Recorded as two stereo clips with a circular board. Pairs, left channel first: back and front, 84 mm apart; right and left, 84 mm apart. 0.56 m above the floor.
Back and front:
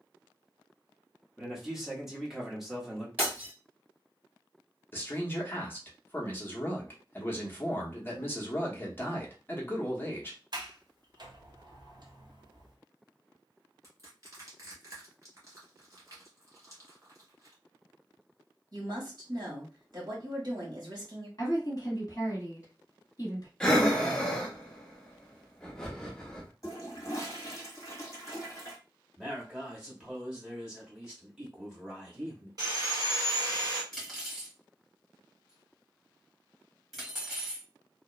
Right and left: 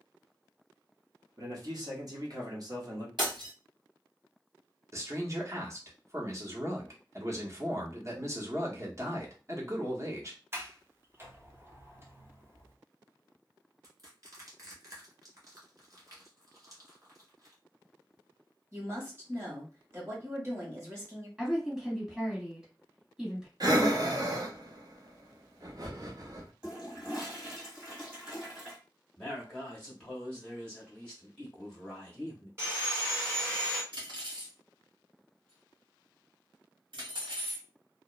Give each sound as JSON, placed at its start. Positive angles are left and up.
{"t": 1.4, "sound": "a man speaking", "azimuth_deg": 85, "distance_m": 1.0}
{"t": 3.2, "sound": "breaking glass", "azimuth_deg": 70, "distance_m": 1.9}
{"t": 4.9, "sound": "a man speaking", "azimuth_deg": 125, "distance_m": 0.8}
{"t": 10.5, "sound": "a sliding door", "azimuth_deg": 30, "distance_m": 0.7}
{"t": 13.8, "sound": "crushing", "azimuth_deg": 50, "distance_m": 1.2}
{"t": 18.7, "sound": "a woman speaking", "azimuth_deg": 35, "distance_m": 1.5}
{"t": 21.4, "sound": "a woman speaking", "azimuth_deg": 175, "distance_m": 1.4}
{"t": 23.6, "sound": "breathing", "azimuth_deg": 105, "distance_m": 0.6}
{"t": 26.6, "sound": "a toilet flushing", "azimuth_deg": 165, "distance_m": 1.4}
{"t": 29.2, "sound": "a man speaking", "azimuth_deg": -55, "distance_m": 1.3}
{"t": 32.6, "sound": "sawing", "azimuth_deg": 35, "distance_m": 1.1}
{"t": 33.9, "sound": "cutlery clinking", "azimuth_deg": 90, "distance_m": 1.4}